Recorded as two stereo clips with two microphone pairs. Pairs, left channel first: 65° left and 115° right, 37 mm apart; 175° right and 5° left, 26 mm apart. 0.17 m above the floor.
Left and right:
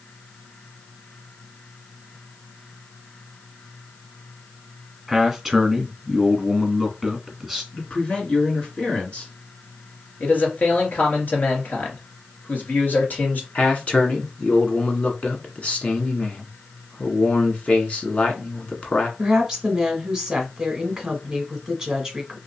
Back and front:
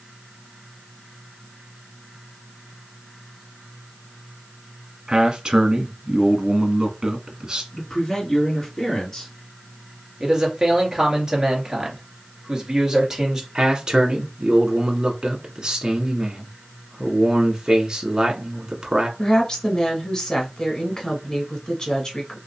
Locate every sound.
5.1 s a man speaking: 20° right, 1.5 m
7.7 s a man speaking: 115° left, 2.5 m
10.2 s a man speaking: 65° left, 2 m
13.6 s a man speaking: 40° left, 1.4 m
19.2 s a woman speaking: 170° right, 1.3 m